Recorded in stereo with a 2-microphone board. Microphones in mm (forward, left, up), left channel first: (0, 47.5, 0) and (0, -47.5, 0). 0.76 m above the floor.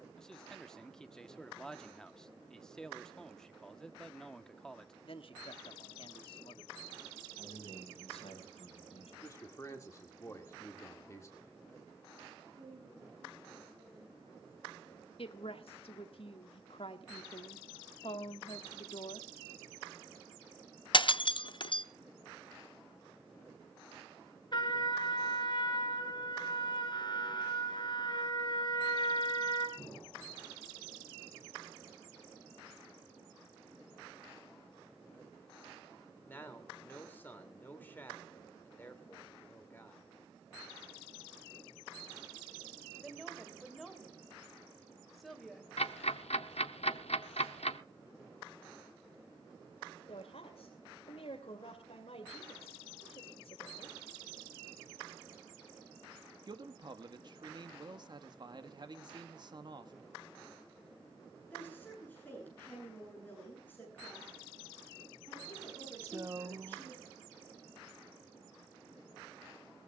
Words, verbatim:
Missus Henderson keeps a sort of lodging house. A sailor's home, she calls it, but no one could call it. Then she crept up on Candy's mother. Mister Francis's voice moved on hastily. It rests with you, he cried eagerly, following her to the door. Now, no sun, no shadow, therefore no God. Then nobody would know me. Sylvia. Thou hast. A miracle wrought by my genius, which is considerable. Fyodor Pavlovitch remained well satisfied at having seen his son off. There's a certain fate hanging over Millie, said Kraft. And if it overtakes so... her, she is...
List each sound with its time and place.
0.2 s a man speaking: 5° left (ahead or behind), 1.1 m
5.0 s a man speaking: 60° left (ahead or behind), 1.4 m
7.4 s a man speaking: 70° left (ahead or behind), 4.5 m
9.2 s a man speaking: 30° left (ahead or behind), 2.0 m
12.6 s a woman speaking: 70° right (ahead or behind), 8.5 m
15.2 s a woman speaking: 65° left (ahead or behind), 1.6 m
20.9 s breaking glass: 50° left (ahead or behind), 0.5 m
24.5 s a trumpet: 45° left (ahead or behind), 2.5 m
29.8 s an explosion: 15° left (ahead or behind), 7 m
36.3 s a man speaking: 20° left (ahead or behind), 2.5 m
43.0 s a woman speaking: centre (ahead or behind), 3 m
45.8 s ticking: 90° left, 0.8 m
50.1 s a woman speaking: 70° left (ahead or behind), 2.5 m
56.5 s a man speaking: 45° right (ahead or behind), 1.3 m
61.5 s a woman speaking: 20° left (ahead or behind), 9 m
66.0 s a woman speaking: 30° right (ahead or behind), 0.9 m